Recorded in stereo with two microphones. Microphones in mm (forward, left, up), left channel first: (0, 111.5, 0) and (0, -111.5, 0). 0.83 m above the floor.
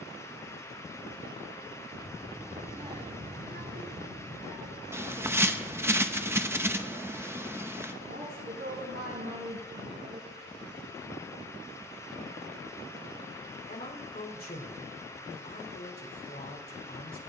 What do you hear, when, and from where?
2.0 s a child speaking: 20° left (ahead or behind), 1.4 m; by 5.9 s 80° right, 4 m
4.9 s a bird: 10° right (ahead or behind), 0.7 m
8.1 s a woman speaking: 75° right (ahead or behind), 5.5 m
13.7 s a man speaking: 40° left (ahead or behind), 2.5 m